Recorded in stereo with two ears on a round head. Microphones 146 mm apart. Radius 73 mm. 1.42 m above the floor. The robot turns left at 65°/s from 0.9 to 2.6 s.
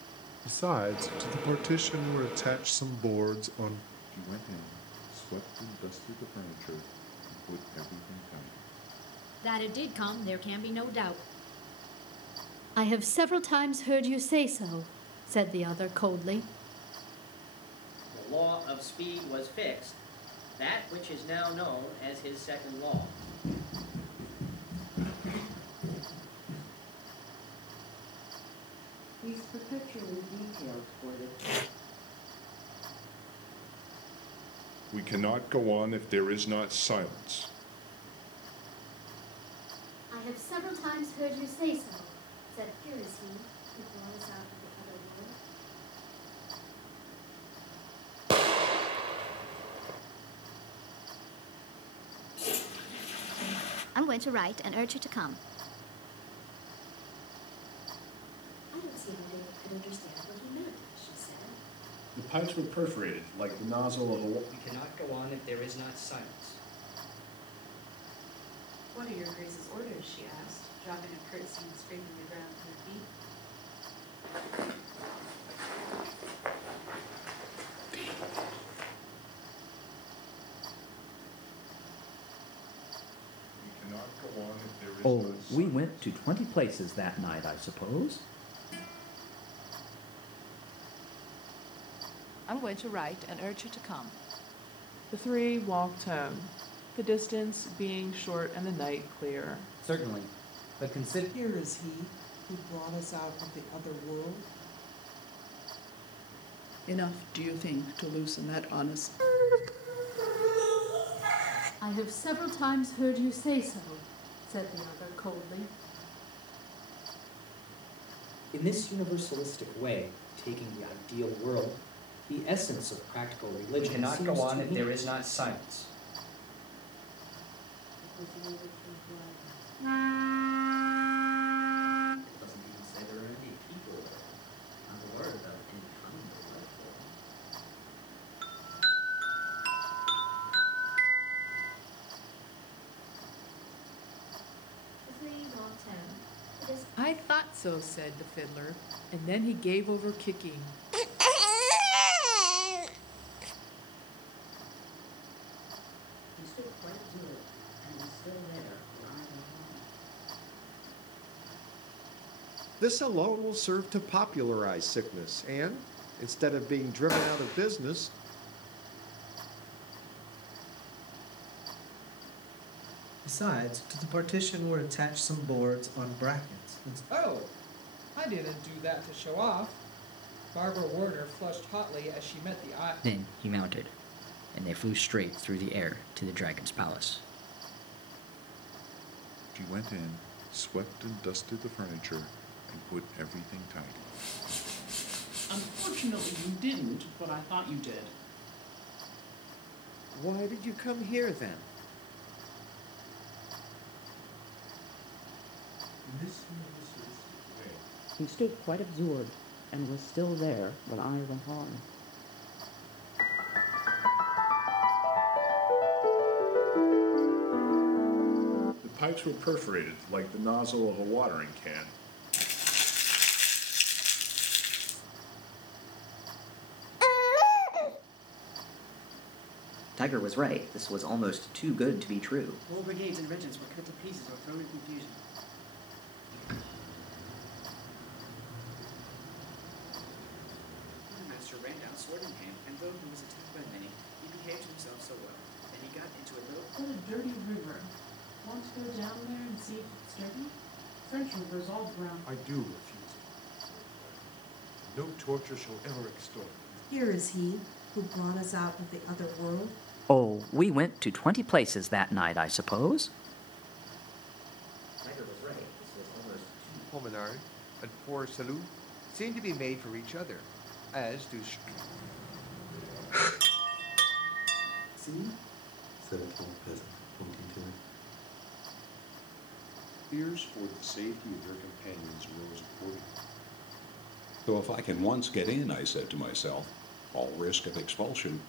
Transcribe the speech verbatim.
Besides, to the partition were attached some boards on... She went in, swept and dusted the furniture, and put everything tidy. That it did come, there can be no doubt. I have several times heard you say so, said the other coldly. The law of speed was fixed, that which is now known as his second law. He's perpetually detailed for it. We cannot go on if there is not silence. I have several times heard you say so, said Pharisee, who brought us out of the other world. I'm going to write and urge you to come. I don't see how David could understand what he meant, she said. The pipes were perforated, like the nozzle of a... We cannot go on if there is not silence. What are your Grace's orders, she asked, dropping a curtsy and scraping the ground with her feet. We cannot go on if there is oh, no silence. We went to twenty places that night, I suppose. I'm going to write and urge you to come. The three walked home, the distance being short and the night clear. Certainly, but consider... Here is he who brought us out of the other world. Enough, do you think, to loosen that honest... I have several times heard you say so, said the other coldly. In this universalistic way, taking the ideal world, the essence of practical religion... We cannot go on if there is not silence. It doesn't even say there are any people there. I'm worried about any kind of life form. The three walked home. I thought so, said the fiddler, and then he gave over kicking. He stood quite good, and was still there lying alone. This alone will serve to popularize sickness, and instead of being driven out of business, besides, to the partition were attached some boards on brackets. Oh, I didn't do that to show off. Barbara Warner flushed hotly as she met the eye. Then he mounted, and they flew straight through the air to the dragon's palace. She went in, swept and dusted the furniture, and put everything tidy. Unfortunately, you didn't, but I thought you did. Why did you come here, then? He stood quite absorbed, and was still there when I went on. The pipes were perforated, like the nozzle of a watering can. Tiger was right. This was almost too good to be true. Whole brigades and regiments were cut to pieces or thrown in confusion. Master ran down sword in hand, and though he was attacked by many, he behaved himself so well that he got into a little... What a dirty river. Want to go down there and see if it's dirty? French rivers all brown. I do refuse it. No torture shall ever extort. Here is he who brought us out of the other world. Oh, we went to twenty places that night, I suppose. Tiger was right. This was almost too... Pomenard and Port Salut seem to be made for each other, as do... See? Said a tall peasant, pointing to it. Fears for the safety of their companions rose accordingly. So if I can once get in, I said to myself, all risk of expulsion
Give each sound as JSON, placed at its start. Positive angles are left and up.
{"t": 0.5, "sound": "a man speaking", "azimuth_deg": -10, "distance_m": 0.9}
{"t": 4.1, "sound": "a man speaking", "side_deg": 65, "distance_m": 1.3}
{"t": 9.4, "sound": "a woman speaking", "side_deg": 85, "distance_m": 1.5}
{"t": 12.8, "sound": "a woman speaking", "side_deg": -40, "distance_m": 0.9}
{"t": 18.1, "sound": "a man speaking", "side_deg": 70, "distance_m": 3.5}
{"t": 22.9, "sound": "running footsteps", "side_deg": 30, "distance_m": 5.0}
{"t": 29.2, "sound": "a woman speaking", "side_deg": 15, "distance_m": 3.5}
{"t": 31.4, "sound": "tape being pulled", "side_deg": 40, "distance_m": 9.0}
{"t": 34.9, "sound": "a man speaking", "side_deg": -45, "distance_m": 1.2}
{"t": 40.1, "sound": "a woman speaking", "side_deg": -25, "distance_m": 7.5}
{"t": 42.8, "sound": "a woman speaking", "side_deg": -40, "distance_m": 7.0}
{"t": 48.3, "sound": "an explosion", "side_deg": -30, "distance_m": 1.6}
{"t": 52.4, "sound": "a toilet flushing", "side_deg": 40, "distance_m": 1.3}
{"t": 54.0, "sound": "a woman speaking", "side_deg": -75, "distance_m": 0.5}
{"t": 58.7, "sound": "a woman speaking", "side_deg": 85, "distance_m": 6.0}
{"t": 62.2, "sound": "a man speaking", "side_deg": -45, "distance_m": 3.5}
{"t": 64.5, "sound": "a man speaking", "side_deg": 50, "distance_m": 4.5}
{"t": 68.9, "sound": "a woman speaking", "side_deg": -5, "distance_m": 10.0}
{"t": 74.2, "sound": "footsteps", "side_deg": -20, "distance_m": 7.0}
{"t": 77.9, "sound": "whispering", "side_deg": 0, "distance_m": 4.0}
{"t": 83.6, "sound": "a man speaking", "side_deg": 5, "distance_m": 10.0}
{"t": 85.0, "sound": "a man speaking", "side_deg": 50, "distance_m": 1.0}
{"t": 88.7, "sound": "a guitar", "side_deg": 70, "distance_m": 8.5}
{"t": 92.5, "sound": "a woman speaking", "side_deg": 5, "distance_m": 1.0}
{"t": 95.1, "sound": "a woman speaking", "side_deg": 10, "distance_m": 1.6}
{"t": 99.8, "sound": "a man speaking", "side_deg": 5, "distance_m": 1.8}
{"t": 101.3, "sound": "a woman speaking", "side_deg": 40, "distance_m": 2.0}
{"t": 106.9, "sound": "a woman speaking", "side_deg": 60, "distance_m": 1.6}
{"t": 109.2, "sound": "laughter", "side_deg": -80, "distance_m": 0.9}
{"t": 111.8, "sound": "a woman speaking", "side_deg": 25, "distance_m": 3.0}
{"t": 118.5, "sound": "a man speaking", "side_deg": 40, "distance_m": 4.0}
{"t": 123.8, "sound": "a man speaking", "side_deg": -20, "distance_m": 6.0}
{"t": 128.0, "sound": "a woman speaking", "side_deg": 20, "distance_m": 10.0}
{"t": 129.8, "sound": "a flute", "side_deg": -75, "distance_m": 1.0}
{"t": 132.3, "sound": "a man speaking", "side_deg": 75, "distance_m": 5.0}
{"t": 138.4, "sound": "a chime", "side_deg": -80, "distance_m": 3.0}
{"t": 145.1, "sound": "a woman speaking", "side_deg": -45, "distance_m": 6.5}
{"t": 147.0, "sound": "a woman speaking", "side_deg": 60, "distance_m": 1.1}
{"t": 150.9, "sound": "a baby crying", "side_deg": -5, "distance_m": 0.5}
{"t": 156.4, "sound": "a woman speaking", "side_deg": 75, "distance_m": 7.0}
{"t": 162.8, "sound": "a man speaking", "side_deg": -50, "distance_m": 0.8}
{"t": 167.1, "sound": "a gunshot", "side_deg": 20, "distance_m": 3.0}
{"t": 173.2, "sound": "a man speaking", "side_deg": -70, "distance_m": 2.5}
{"t": 177.1, "sound": "a woman speaking", "side_deg": -45, "distance_m": 2.5}
{"t": 183.0, "sound": "a man speaking", "side_deg": -70, "distance_m": 0.9}
{"t": 189.6, "sound": "a man speaking", "side_deg": -65, "distance_m": 0.9}
{"t": 194.0, "sound": "a whoosh", "side_deg": 5, "distance_m": 4.0}
{"t": 195.5, "sound": "a woman speaking", "side_deg": -50, "distance_m": 3.5}
{"t": 200.2, "sound": "a man speaking", "side_deg": 50, "distance_m": 1.0}
{"t": 206.1, "sound": "a man speaking", "side_deg": -60, "distance_m": 7.5}
{"t": 208.2, "sound": "a woman speaking", "side_deg": 40, "distance_m": 0.9}
{"t": 213.2, "sound": "a piano", "side_deg": 25, "distance_m": 0.7}
{"t": 218.8, "sound": "a man speaking", "side_deg": -60, "distance_m": 2.0}
{"t": 222.3, "sound": "crumpling", "side_deg": 45, "distance_m": 3.0}
{"t": 227.0, "sound": "a baby crying", "side_deg": 25, "distance_m": 1.0}
{"t": 230.0, "sound": "a man speaking", "side_deg": -5, "distance_m": 1.7}
{"t": 232.7, "sound": "a man speaking", "side_deg": -80, "distance_m": 2.5}
{"t": 236.3, "sound": "a bird", "side_deg": -90, "distance_m": 4.0}
{"t": 241.1, "sound": "a man speaking", "side_deg": -70, "distance_m": 4.5}
{"t": 246.8, "sound": "a woman speaking", "side_deg": 30, "distance_m": 9.5}
{"t": 252.3, "sound": "a man speaking", "side_deg": -5, "distance_m": 2.5}
{"t": 256.9, "sound": "a woman speaking", "side_deg": 75, "distance_m": 2.5}
{"t": 260.1, "sound": "a man speaking", "side_deg": 5, "distance_m": 0.5}
{"t": 265.0, "sound": "a man speaking", "side_deg": -75, "distance_m": 4.5}
{"t": 266.9, "sound": "a man speaking", "side_deg": 5, "distance_m": 1.2}
{"t": 271.7, "sound": "breathing", "side_deg": 15, "distance_m": 1.8}
{"t": 273.4, "sound": "a chime", "side_deg": -55, "distance_m": 1.8}
{"t": 275.0, "sound": "a man speaking", "side_deg": 75, "distance_m": 5.0}
{"t": 280.1, "sound": "a man speaking", "side_deg": 45, "distance_m": 2.5}
{"t": 284.5, "sound": "a man speaking", "side_deg": 40, "distance_m": 1.3}